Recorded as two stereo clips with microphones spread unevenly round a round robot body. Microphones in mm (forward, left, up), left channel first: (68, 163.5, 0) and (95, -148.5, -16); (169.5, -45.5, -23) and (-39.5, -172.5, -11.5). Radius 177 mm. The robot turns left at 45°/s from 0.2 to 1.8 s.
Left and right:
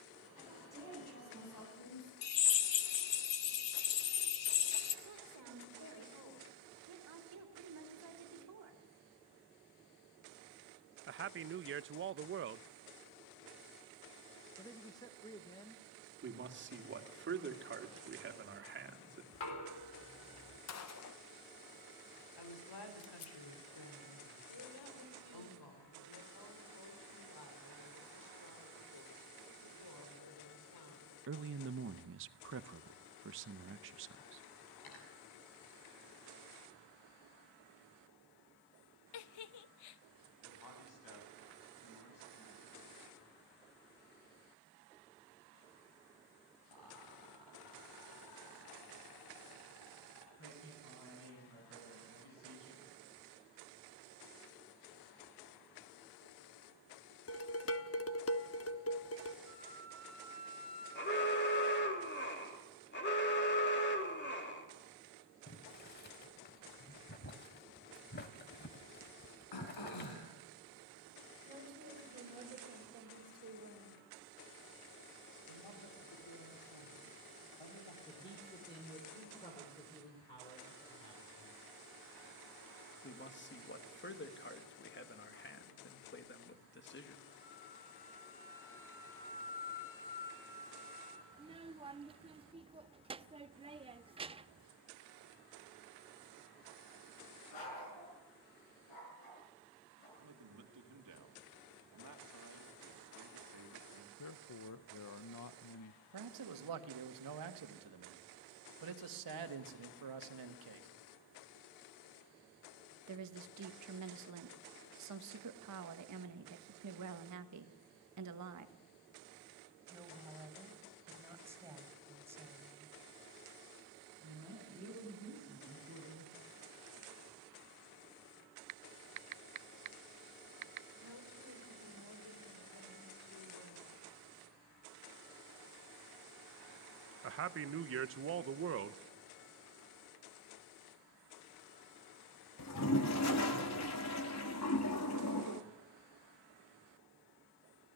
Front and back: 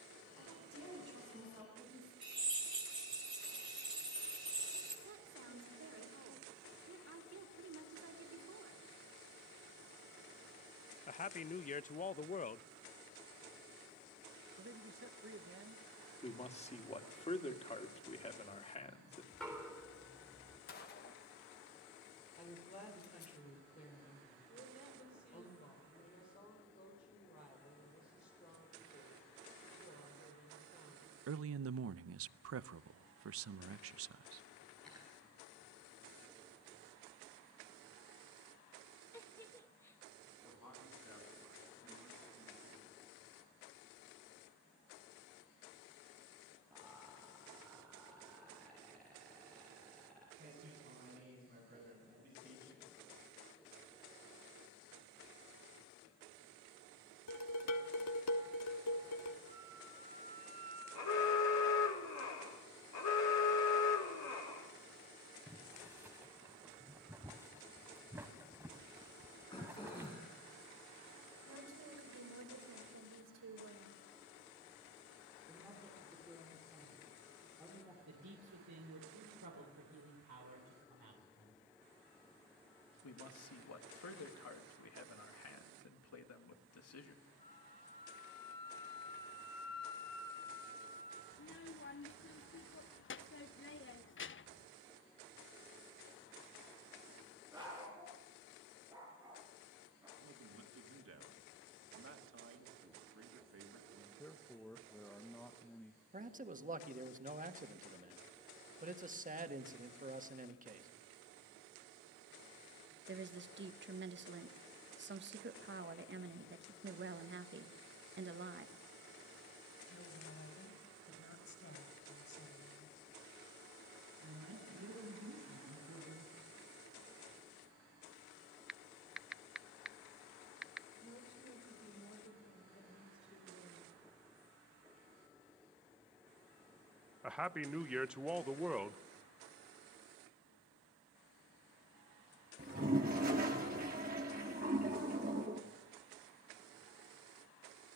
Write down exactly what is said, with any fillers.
A Happy New Year to all the world. What did you set free again? We must see what further cards we have in our hands. I was glad to contribute. Early in the morning is preferable for summer exercise. We must see what further cards we have in our hands and play them with decision. No one, because we've got those Legos. Therefore, there are not many. Perhaps it was lucky there was no accident to the man, but it's a sad incident for us in any case. There is this deep, tremendous link, some secret power that emanates that keeps me well and happy and alive. No, however, did not stop on Saturday. I might be able to do something. A Happy New Year to all the world.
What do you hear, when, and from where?
0.4 s a woman speaking: 165° right, 8.5 m; by 2.1 s 130° left, 8.5 m
2.2 s a drill: 135° left, 1.2 m
5.0 s a woman speaking: 130° right, 3.5 m
11.1 s a man speaking: 30° right, 0.5 m
14.6 s a man speaking: 175° left, 1.1 m
16.2 s a man speaking: 30° right, 2.5 m
19.3 s knocking: 120° left, 3.5 m
20.7 s a gunshot: 75° left, 1.0 m
22.4 s a woman speaking: 100° left, 4 m
24.5 s a woman speaking: 100° left, 4 m
31.3 s a man speaking: 130° right, 0.6 m
34.8 s cutlery clinking: 120° left, 5.5 m
39.1 s a giggle: 115° left, 0.6 m
40.4 s a man speaking: 80° left, 7 m
46.7 s a rattle: 120° left, 5 m
50.4 s a man speaking: 150° left, 10 m
57.3 s dishes clattering: 50° left, 1.3 m
59.5 s a flute: 155° left, 6 m
61.0 s an alarm: 40° left, 3.5 m
65.5 s boiling: 135° left, 1.0 m
69.5 s throat clearing: 110° left, 3.5 m
71.5 s a woman speaking: 150° right, 5 m
75.5 s a man speaking: 125° left, 3 m
78.1 s a man speaking: 170° left, 2.5 m
83.0 s a man speaking: 40° left, 1.8 m
87.4 s a flute: 30° left, 9.5 m
91.3 s a child speaking: 10° right, 0.9 m
97.5 s a dog barking: 130° left, 6.5 m
100.2 s a man speaking: 120° right, 2.5 m
104.2 s a man speaking: 115° left, 0.5 m
106.1 s a man speaking: 90° right, 1.8 m
113.1 s a woman speaking: 110° right, 1.4 m
119.9 s a woman speaking: 5° right, 5 m
124.2 s a woman speaking: straight behind, 9 m
128.7 s typing on a keyboard: 60° right, 0.6 m
131.0 s a woman speaking: 100° left, 3.5 m
137.2 s a man speaking: 60° right, 0.8 m
142.6 s a toilet flushing: 145° left, 1.2 m